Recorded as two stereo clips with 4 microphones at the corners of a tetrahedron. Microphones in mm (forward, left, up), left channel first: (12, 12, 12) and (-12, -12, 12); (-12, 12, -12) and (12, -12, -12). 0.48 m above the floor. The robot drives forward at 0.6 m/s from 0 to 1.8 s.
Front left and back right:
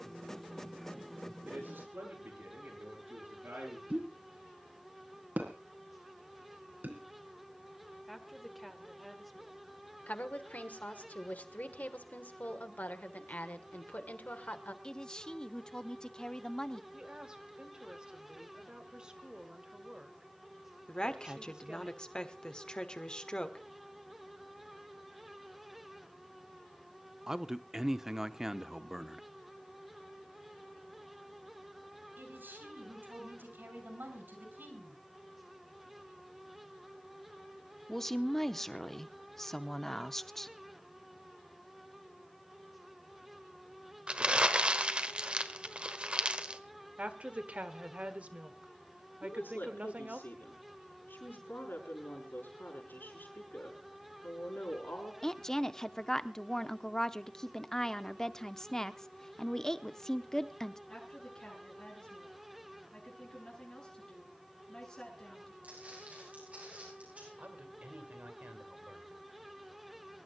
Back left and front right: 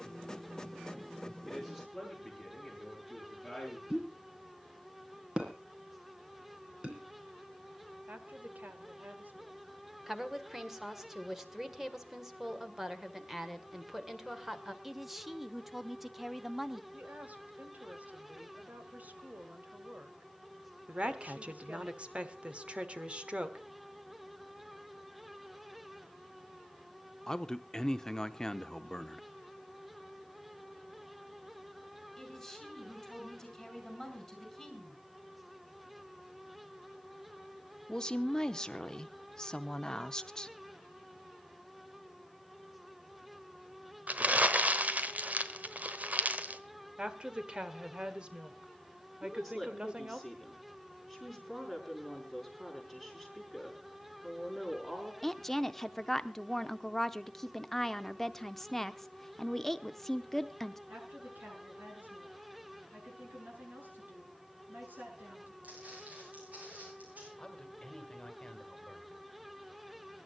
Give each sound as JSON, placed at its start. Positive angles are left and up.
{"t": 1.4, "sound": "a man speaking", "azimuth_deg": -120, "distance_m": 7.0}
{"t": 3.9, "sound": "a pop", "azimuth_deg": -105, "distance_m": 3.5}
{"t": 8.1, "sound": "a woman speaking", "azimuth_deg": -45, "distance_m": 1.7}
{"t": 10.1, "sound": "a woman speaking", "azimuth_deg": 35, "distance_m": 1.7}
{"t": 14.8, "sound": "a man speaking", "azimuth_deg": 35, "distance_m": 0.7}
{"t": 16.9, "sound": "a woman speaking", "azimuth_deg": -70, "distance_m": 1.8}
{"t": 20.9, "sound": "a woman speaking", "azimuth_deg": -10, "distance_m": 1.4}
{"t": 27.3, "sound": "a man speaking", "azimuth_deg": 165, "distance_m": 0.7}
{"t": 32.2, "sound": "a man speaking", "azimuth_deg": -140, "distance_m": 5.5}
{"t": 37.9, "sound": "a woman speaking", "azimuth_deg": 105, "distance_m": 0.7}
{"t": 44.1, "sound": "crumpling", "azimuth_deg": -80, "distance_m": 1.1}
{"t": 47.0, "sound": "a woman speaking", "azimuth_deg": -100, "distance_m": 1.4}
{"t": 49.2, "sound": "a woman speaking", "azimuth_deg": 40, "distance_m": 6.0}
{"t": 55.2, "sound": "a woman speaking", "azimuth_deg": 75, "distance_m": 0.7}
{"t": 60.9, "sound": "a woman speaking", "azimuth_deg": -25, "distance_m": 8.0}
{"t": 65.6, "sound": "footsteps", "azimuth_deg": -90, "distance_m": 9.0}
{"t": 67.4, "sound": "a man speaking", "azimuth_deg": -160, "distance_m": 2.5}